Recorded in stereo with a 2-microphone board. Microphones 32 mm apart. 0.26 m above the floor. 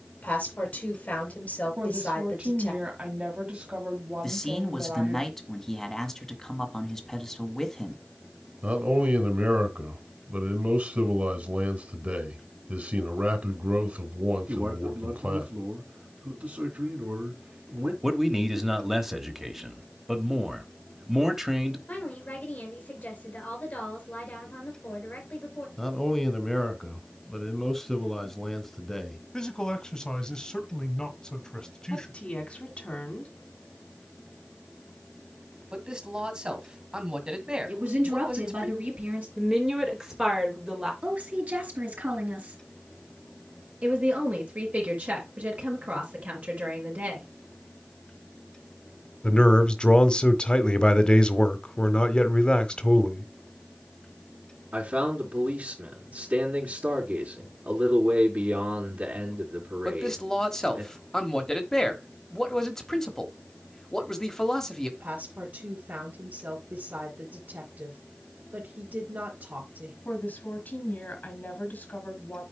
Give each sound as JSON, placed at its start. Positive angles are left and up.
{"t": 0.2, "sound": "a woman speaking", "side_deg": 50, "distance_m": 5.5}
{"t": 1.8, "sound": "a woman speaking", "side_deg": -40, "distance_m": 1.9}
{"t": 4.2, "sound": "a man speaking", "side_deg": 10, "distance_m": 1.6}
{"t": 8.6, "sound": "a man speaking", "side_deg": -55, "distance_m": 2.0}
{"t": 14.5, "sound": "a man speaking", "side_deg": -55, "distance_m": 3.0}
{"t": 18.0, "sound": "a man speaking", "side_deg": -10, "distance_m": 0.9}
{"t": 21.9, "sound": "a woman speaking", "side_deg": 55, "distance_m": 4.0}
{"t": 25.8, "sound": "a man speaking", "side_deg": 10, "distance_m": 1.4}
{"t": 29.3, "sound": "a man speaking", "side_deg": 20, "distance_m": 1.2}
{"t": 31.9, "sound": "a woman speaking", "side_deg": 40, "distance_m": 2.5}
{"t": 35.7, "sound": "a man speaking", "side_deg": -30, "distance_m": 1.8}
{"t": 37.7, "sound": "a woman speaking", "side_deg": -50, "distance_m": 4.5}
{"t": 39.4, "sound": "a woman speaking", "side_deg": -20, "distance_m": 3.5}
{"t": 41.0, "sound": "a woman speaking", "side_deg": -60, "distance_m": 4.5}
{"t": 43.8, "sound": "a woman speaking", "side_deg": -45, "distance_m": 4.0}
{"t": 49.2, "sound": "a man speaking", "side_deg": 30, "distance_m": 1.0}
{"t": 54.7, "sound": "a man speaking", "side_deg": -55, "distance_m": 4.0}
{"t": 59.9, "sound": "a man speaking", "side_deg": 15, "distance_m": 1.1}
{"t": 65.0, "sound": "a woman speaking", "side_deg": -70, "distance_m": 2.5}
{"t": 70.0, "sound": "a woman speaking", "side_deg": 60, "distance_m": 3.0}